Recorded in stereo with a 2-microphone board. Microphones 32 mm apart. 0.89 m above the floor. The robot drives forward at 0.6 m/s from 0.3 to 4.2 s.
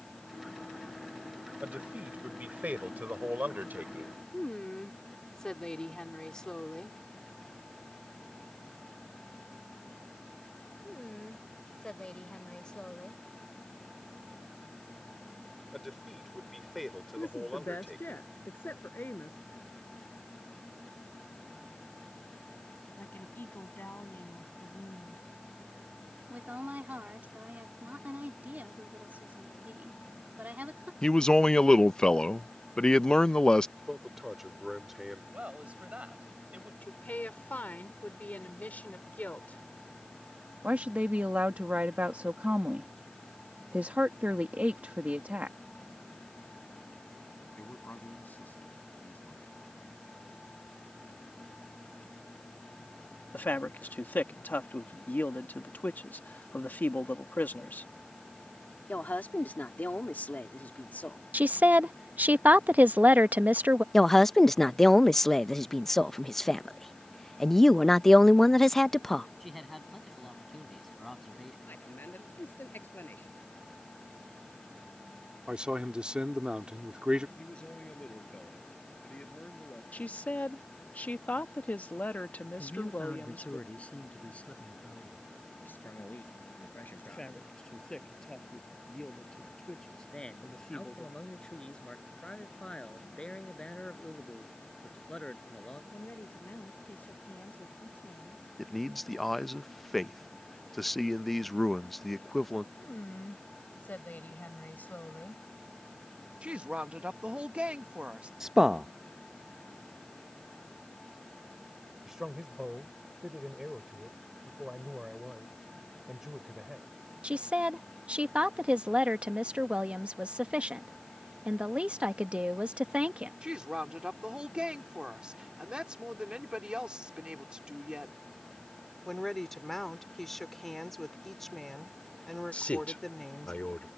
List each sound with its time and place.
1.6 s a man speaking: 45° right (ahead or behind); by 4.1 s 70° right (ahead or behind)
4.3 s a woman speaking: 25° left (ahead or behind)
10.8 s a woman speaking: 25° left (ahead or behind)
15.7 s a man speaking: 5° left (ahead or behind)
17.2 s a woman speaking: 85° left
23.0 s a woman speaking: 80° left
26.3 s a woman speaking: 60° right (ahead or behind)
31.0 s a man speaking: 20° left (ahead or behind)
33.8 s a man speaking: 5° right (ahead or behind)
35.3 s a man speaking: 45° right (ahead or behind)
36.8 s a woman speaking: 60° left (ahead or behind)
40.6 s a woman speaking: 55° right (ahead or behind)
47.5 s a man speaking: 65° left (ahead or behind)
53.3 s a man speaking: 65° left (ahead or behind)
58.9 s a woman speaking: 60° left (ahead or behind)
61.3 s a woman speaking: 60° right (ahead or behind)
63.9 s a woman speaking: 10° left (ahead or behind)
69.4 s a man speaking: centre (ahead or behind)
71.7 s a man speaking: 80° left
75.5 s a man speaking: 30° right (ahead or behind)
77.4 s a man speaking: 30° left (ahead or behind)
79.9 s a woman speaking: 50° left (ahead or behind)
82.6 s a man speaking: 40° left (ahead or behind)
85.6 s a man speaking: 85° left
87.0 s a man speaking: 20° left (ahead or behind)
90.1 s a man speaking: 25° left (ahead or behind)
95.9 s a woman speaking: 65° left (ahead or behind)
98.6 s a man speaking: 5° left (ahead or behind)
102.8 s a woman speaking: 60° left (ahead or behind)
106.4 s a woman speaking: 40° right (ahead or behind)
108.4 s a man speaking: 15° right (ahead or behind)
112.0 s a man speaking: 15° right (ahead or behind)
117.2 s a woman speaking: 40° right (ahead or behind)
123.4 s a woman speaking: 30° right (ahead or behind)
129.1 s a woman speaking: 5° left (ahead or behind)
132.5 s a man speaking: 40° left (ahead or behind)